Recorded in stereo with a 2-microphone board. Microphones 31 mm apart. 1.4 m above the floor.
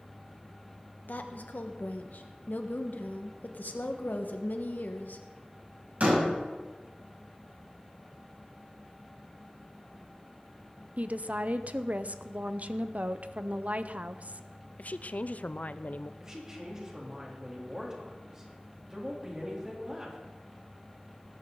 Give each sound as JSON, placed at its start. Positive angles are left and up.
{"t": 1.1, "sound": "a woman speaking", "side_deg": 65, "distance_m": 1.4}
{"t": 6.0, "sound": "a door slam", "side_deg": -45, "distance_m": 7.5}
{"t": 11.0, "sound": "a woman speaking", "side_deg": -50, "distance_m": 0.6}
{"t": 14.8, "sound": "a woman speaking", "side_deg": 55, "distance_m": 0.5}
{"t": 16.2, "sound": "a woman speaking", "side_deg": -15, "distance_m": 3.5}